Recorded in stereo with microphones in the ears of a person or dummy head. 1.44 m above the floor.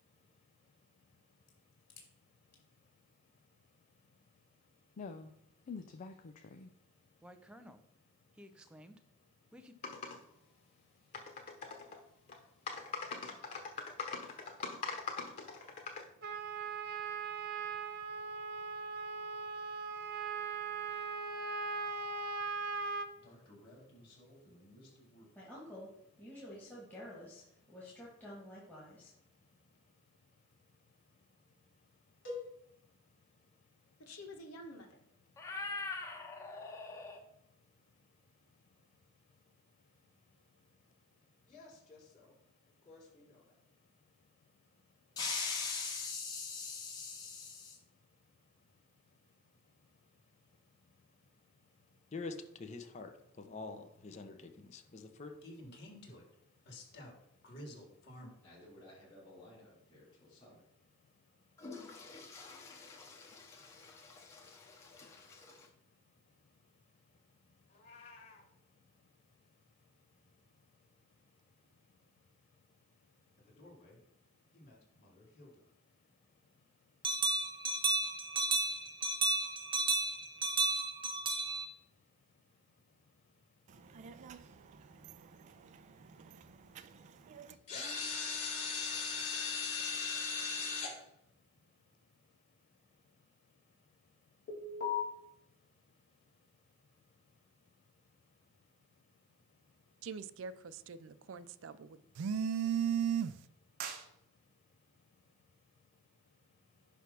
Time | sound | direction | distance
1.5 | a crack | 55° left (ahead or behind) | 3.5 m
5.0 | a woman speaking | 45° left (ahead or behind) | 0.5 m
7.2 | a woman speaking | 5° right (ahead or behind) | 0.7 m
9.8 | typing on a keyboard | 30° left (ahead or behind) | 1.2 m
16.2 | a trumpet | 55° right (ahead or behind) | 1.0 m
23.1 | a man speaking | 25° left (ahead or behind) | 5.5 m
25.4 | a woman speaking | 10° left (ahead or behind) | 2.5 m
32.2 | a cowbell | 75° left (ahead or behind) | 3 m
34.0 | a woman speaking | 80° left | 1.9 m
35.4 | a cat meowing | 20° left (ahead or behind) | 1.0 m
41.5 | a woman speaking | 40° left (ahead or behind) | 5.5 m
45.2 | a hiss | 20° left (ahead or behind) | 1.9 m
52.1 | a man speaking | 40° left (ahead or behind) | 1.1 m
55.4 | a man speaking | 60° left (ahead or behind) | 3.5 m
58.4 | a man speaking | 25° left (ahead or behind) | 4.5 m
61.6 | a toilet flushing | 20° left (ahead or behind) | 1.0 m
67.7 | a cat meowing | 40° left (ahead or behind) | 1.5 m
73.4 | a man speaking | 60° left (ahead or behind) | 4 m
77.0 | a bell | 25° right (ahead or behind) | 0.8 m
83.7 | a child speaking | 45° right (ahead or behind) | 0.7 m
87.7 | a drill | 40° left (ahead or behind) | 5 m
94.5 | an alarm | 50° left (ahead or behind) | 4 m
100.0 | a woman speaking | 75° right (ahead or behind) | 0.6 m
102.2 | a phone buzzing | 80° right | 0.5 m
103.8 | a clap | 55° right (ahead or behind) | 1.0 m